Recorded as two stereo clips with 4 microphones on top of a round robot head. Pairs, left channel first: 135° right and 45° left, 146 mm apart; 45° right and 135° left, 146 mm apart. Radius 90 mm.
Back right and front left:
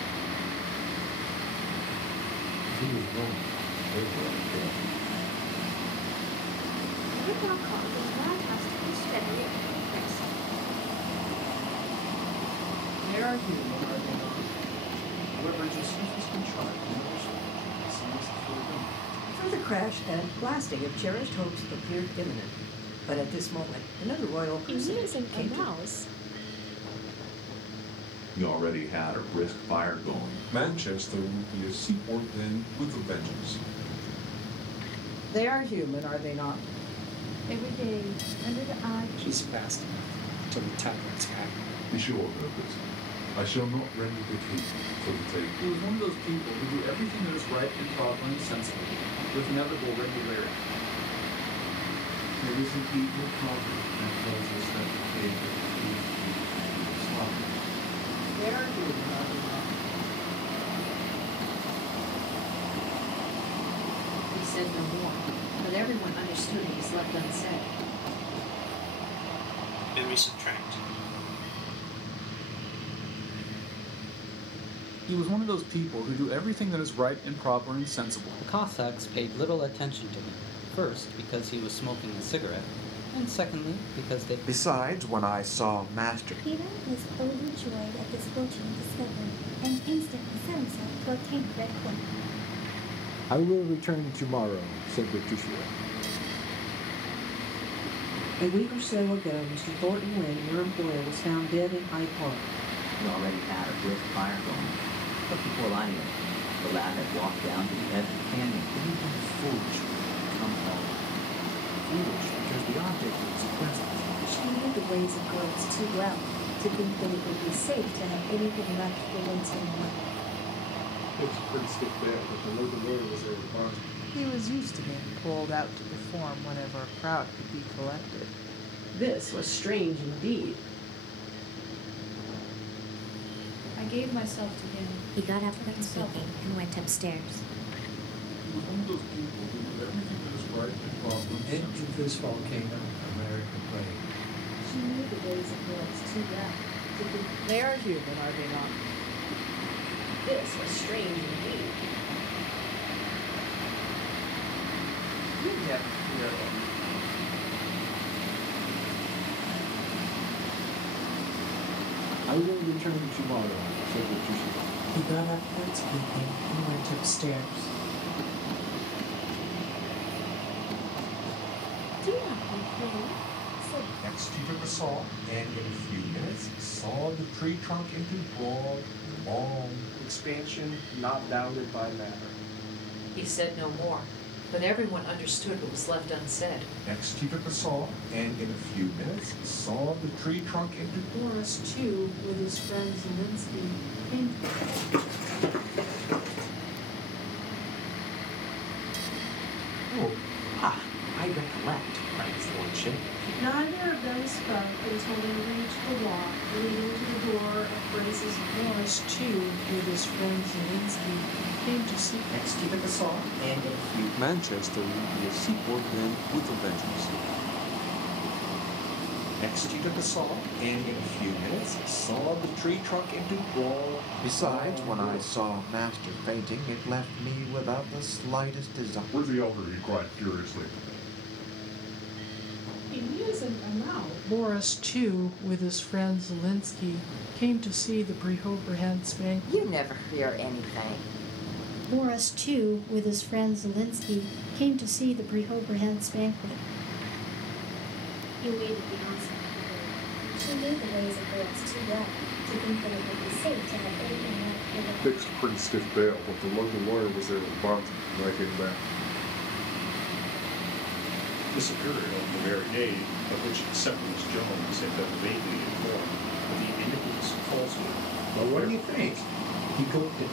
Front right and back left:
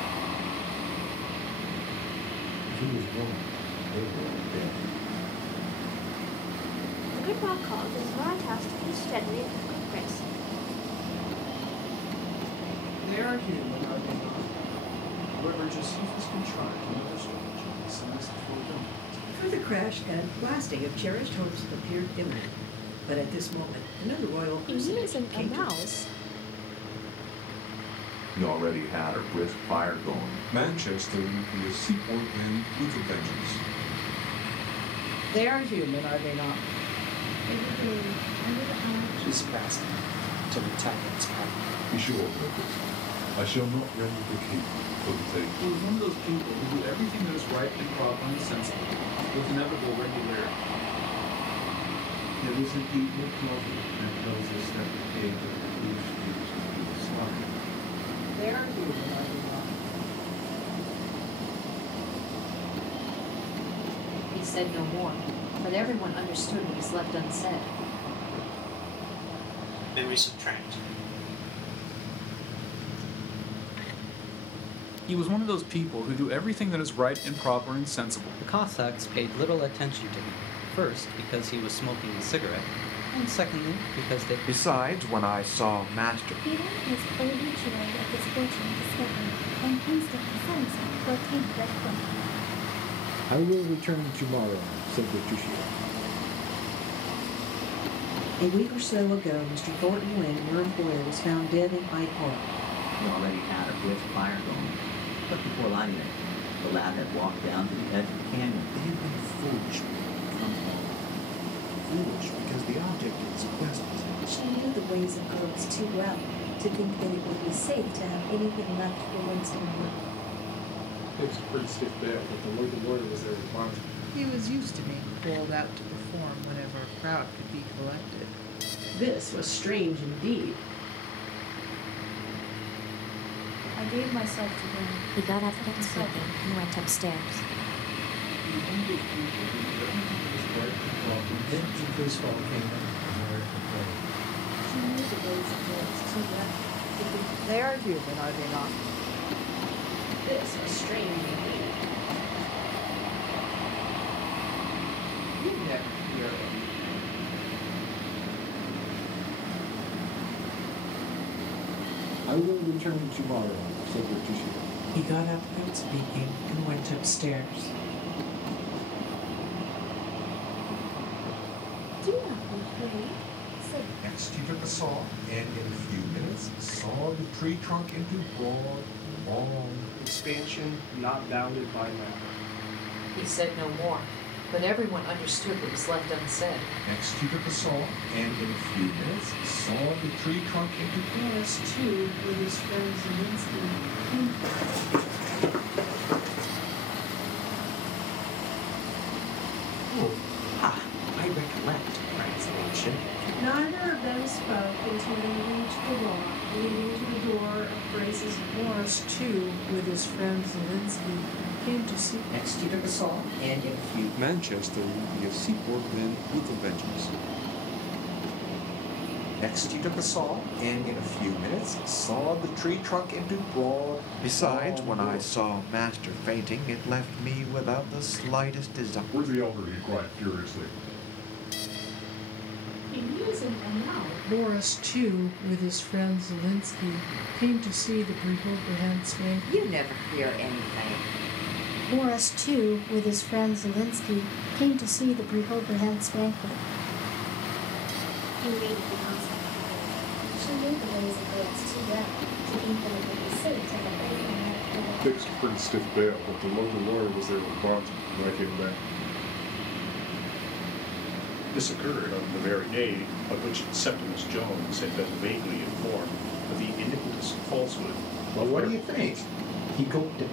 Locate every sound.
2.7 s a man speaking: 160° left, 1.4 m; by 4.8 s 145° left, 3 m
7.1 s a woman speaking: 40° left, 1.1 m
13.0 s a woman speaking: 135° left, 1.6 m
15.4 s a man speaking: 125° left, 2.5 m
19.3 s a man speaking: 150° left, 1.3 m
24.7 s a woman speaking: 10° left, 0.6 m
28.4 s a man speaking: 150° right, 1.3 m
30.5 s a man speaking: 145° left, 3.5 m
35.3 s a woman speaking: 70° right, 1.0 m
37.5 s a woman speaking: 125° left, 0.7 m
39.2 s a man speaking: 80° left, 1.1 m
41.9 s a man speaking: 165° left, 1.9 m
45.6 s a man speaking: 150° left, 3 m
52.4 s a man speaking: 135° left, 3.5 m
58.3 s a woman speaking: 145° left, 3 m
64.3 s a woman speaking: 125° right, 2 m
70.0 s a man speaking: 165° right, 1.5 m
75.1 s a man speaking: 45° left, 0.7 m
78.4 s a man speaking: 80° right, 0.6 m
84.5 s a man speaking: 75° left, 0.7 m
86.5 s a woman speaking: 5° left, 1.0 m
93.3 s a man speaking: 155° left, 0.6 m
98.4 s a woman speaking: 55° right, 0.7 m
103.0 s a man speaking: 40° right, 1.0 m
108.8 s a man speaking: 120° left, 0.8 m
114.3 s a woman speaking: 150° left, 1.4 m
121.2 s a man speaking: 100° right, 0.9 m
124.1 s a woman speaking: 155° left, 0.5 m
128.9 s a woman speaking: 120° left, 0.9 m
133.8 s a woman speaking: 150° right, 1.2 m
135.2 s a woman speaking: 20° left, 0.6 m
138.4 s a man speaking: 170° left, 1.7 m
141.0 s a man speaking: 135° left, 3 m
144.6 s a woman speaking: 110° left, 1.3 m
147.4 s a woman speaking: 65° left, 0.5 m
150.2 s a woman speaking: 130° left, 3 m
155.4 s a woman speaking: 135° left, 1.4 m
162.3 s a man speaking: 85° left, 1.4 m
164.9 s a woman speaking: 160° left, 3.5 m
171.9 s a woman speaking: straight behind, 0.9 m
174.0 s a man speaking: 155° left, 4 m
180.0 s a man speaking: 110° left, 2.5 m
183.2 s a woman speaking: 165° right, 2.0 m
186.8 s a man speaking: 125° left, 3 m
191.1 s a woman speaking: 150° left, 3.5 m
194.4 s running footsteps: 160° right, 1.8 m; by 196.5 s 100° right, 1.3 m
199.9 s a woman speaking: 40° right, 1.2 m
203.4 s a woman speaking: 150° left, 3.5 m
208.5 s a woman speaking: 155° right, 0.9 m
212.3 s a man speaking: 110° left, 2.5 m
214.2 s a man speaking: 155° left, 0.5 m
219.4 s a man speaking: 110° right, 1.3 m
224.2 s a man speaking: 15° right, 0.6 m
229.1 s a man speaking: 135° left, 1.9 m
232.9 s a woman speaking: 110° left, 3 m
234.3 s a woman speaking: 140° left, 1.0 m
239.5 s a woman speaking: 160° left, 0.9 m
241.9 s a woman speaking: 25° left, 0.8 m
248.4 s a woman speaking: 90° left, 2.5 m
250.4 s a woman speaking: 105° left, 3 m
255.0 s a man speaking: 155° left, 1.0 m
261.5 s a man speaking: 130° right, 1.6 m
268.4 s a man speaking: 70° left, 0.8 m